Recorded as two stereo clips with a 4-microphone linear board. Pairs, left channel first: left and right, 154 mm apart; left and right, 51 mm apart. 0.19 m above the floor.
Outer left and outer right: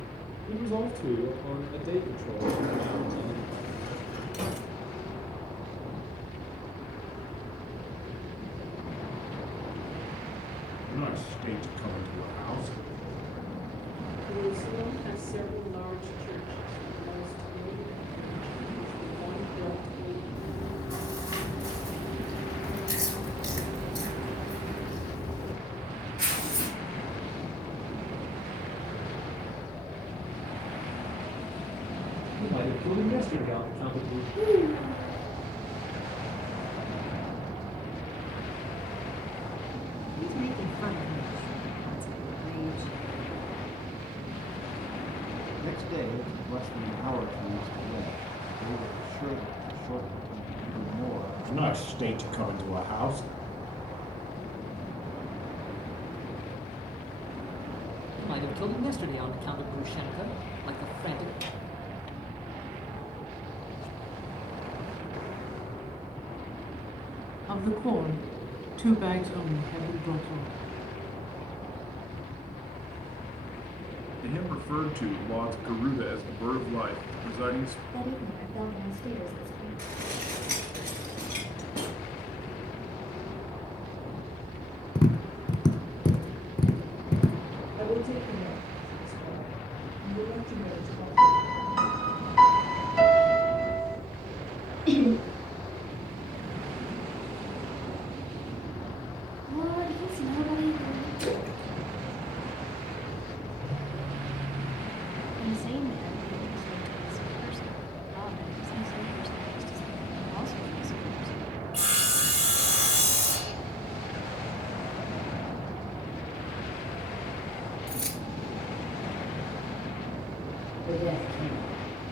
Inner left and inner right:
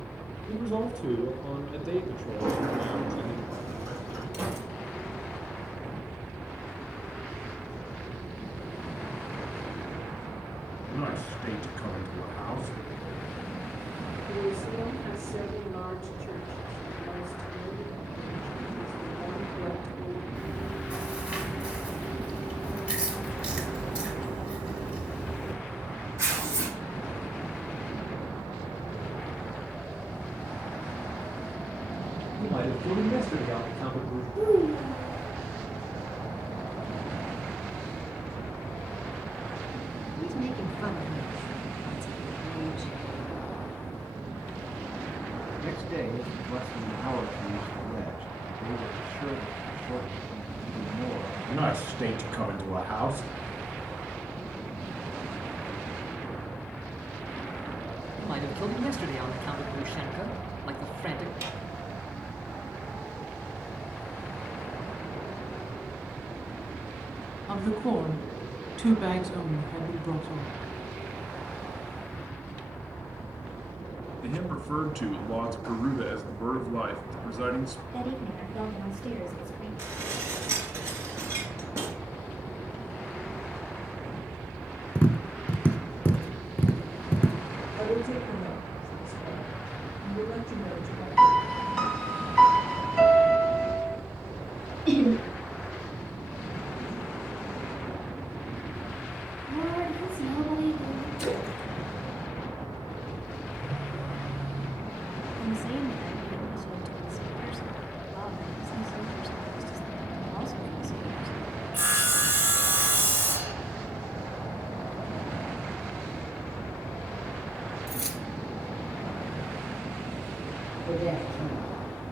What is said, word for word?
He resolved to upon a day patrol around Lincoln Park. Nice state to come into a house. Jerusalem has several large churches. The most notable is the one built You might have killed him yesterday without the competition. He's making fun of me. That's a rage. Next day, less than an hour from yesterday, they were sure that the short was more. Nice state to come into a house. You might have killed him yesterday on account of Grushenka, like the frantic. Of the corn, two bags only have been brought on. The hymn referred to lauds Garuda as the bird of life, the presiding sp- That evening I fell downstairs and screamed. I will take them up, said the squire, and will let you know tomorrow. The day came.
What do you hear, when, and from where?
0.5 s a man speaking: 20° right (ahead or behind), 2.5 m
2.4 s a sliding door: 85° right, 2.5 m
4.3 s a gunshot: 50° right (ahead or behind), 3.5 m
10.8 s a man speaking: 35° left (ahead or behind), 2.5 m
14.3 s a woman speaking: 60° right (ahead or behind), 3.5 m
20.4 s chewing: 20° right (ahead or behind), 1.5 m
26.2 s tearing paper: 75° right (ahead or behind), 5 m
32.4 s a man speaking: 70° right (ahead or behind), 4 m
34.4 s a child speaking: 70° right (ahead or behind), 4.5 m
40.2 s a woman speaking: 10° left (ahead or behind), 1.5 m
45.6 s a man speaking: 30° right (ahead or behind), 1.1 m
51.5 s a man speaking: 40° right (ahead or behind), 2 m
58.2 s a man speaking: 30° right (ahead or behind), 1.3 m
61.4 s a snare drum: 80° right, 2.5 m
67.5 s a woman speaking: 10° right (ahead or behind), 1.3 m
74.2 s a man speaking: 10° right (ahead or behind), 1.5 m
77.9 s a woman speaking: 20° right (ahead or behind), 3.5 m
79.8 s dishes clattering: 65° right (ahead or behind), 2.5 m
85.0 s tapping: 30° left (ahead or behind), 1.3 m
87.8 s a woman speaking: 50° right (ahead or behind), 4 m
91.2 s a piano: centre (ahead or behind), 1.3 m
94.9 s laughter: centre (ahead or behind), 1.5 m
99.5 s a woman speaking: 30° right (ahead or behind), 1.4 m
101.2 s a splash: 5° right (ahead or behind), 2.5 m
103.6 s a phone buzzing: 50° right (ahead or behind), 4 m
105.4 s a woman speaking: centre (ahead or behind), 1.2 m
111.7 s sawing: 45° right (ahead or behind), 1.6 m
117.9 s keys jangling: 5° left (ahead or behind), 1.9 m
120.8 s a man speaking: 10° right (ahead or behind), 4 m